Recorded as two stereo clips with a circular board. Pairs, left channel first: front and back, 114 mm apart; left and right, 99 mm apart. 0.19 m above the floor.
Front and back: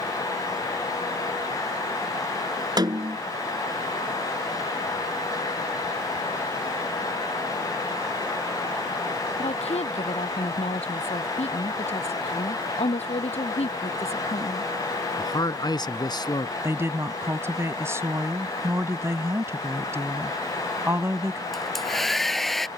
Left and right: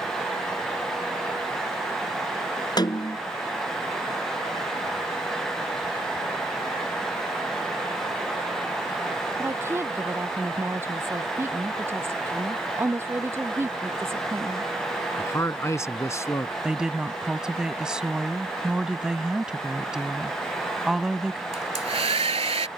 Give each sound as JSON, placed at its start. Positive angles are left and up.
{"t": 2.8, "sound": "a snare drum", "azimuth_deg": 130}
{"t": 9.4, "sound": "a woman speaking", "azimuth_deg": -25}
{"t": 15.2, "sound": "a man speaking", "azimuth_deg": 40}
{"t": 16.6, "sound": "a woman speaking", "azimuth_deg": -160}
{"t": 21.5, "sound": "a hair dryer", "azimuth_deg": -90}